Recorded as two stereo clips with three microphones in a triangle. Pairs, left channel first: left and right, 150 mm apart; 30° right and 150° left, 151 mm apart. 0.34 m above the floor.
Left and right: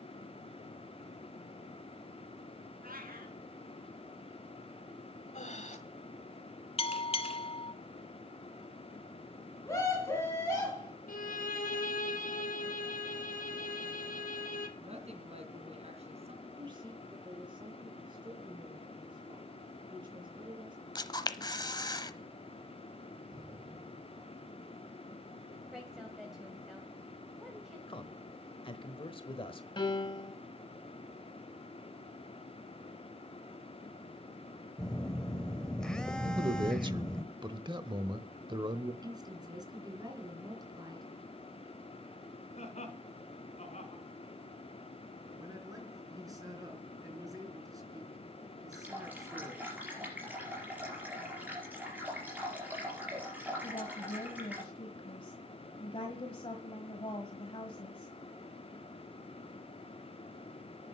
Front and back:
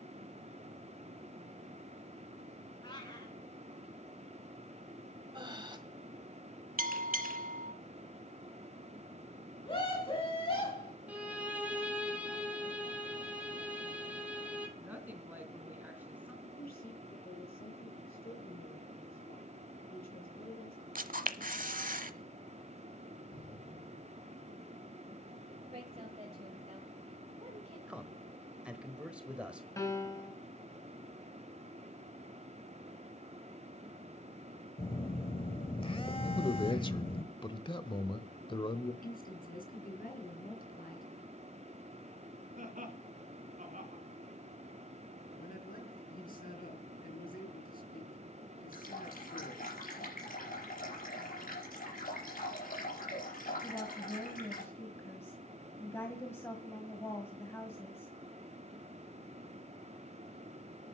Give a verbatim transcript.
Come and converse with us. He would have answered, but at that moment, their unwilling instances could be readily multiplied. When at length he sat up and was able to speak, his sad story. He walked very near the street-curse and guided himself along the walls of the houses.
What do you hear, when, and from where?
2.8 s a cat meowing: 90° right, 2.5 m
5.3 s breathing: 100° left, 1.7 m
6.8 s a bell: 135° left, 1.2 m
9.7 s a scream: 20° left, 2.5 m
11.1 s a violin: 70° left, 1.9 m
14.8 s a woman speaking: 130° right, 3 m
16.4 s a woman speaking: 35° right, 6.5 m
20.9 s a camera shutter: 150° left, 0.8 m
23.3 s an explosion: 30° right, 5.5 m
25.7 s a woman speaking: straight behind, 1.7 m
27.9 s a man speaking: 75° left, 1.2 m
29.8 s a piano: 35° left, 1.3 m
34.8 s a phone buzzing: 5° left, 0.9 m
36.2 s a man speaking: 60° right, 1.0 m
39.0 s a woman speaking: 25° right, 3.5 m
42.6 s laughter: 130° left, 3.5 m
45.3 s a man speaking: 25° right, 4.5 m
48.7 s a running tap: 10° right, 5 m
53.6 s a woman speaking: 40° left, 1.7 m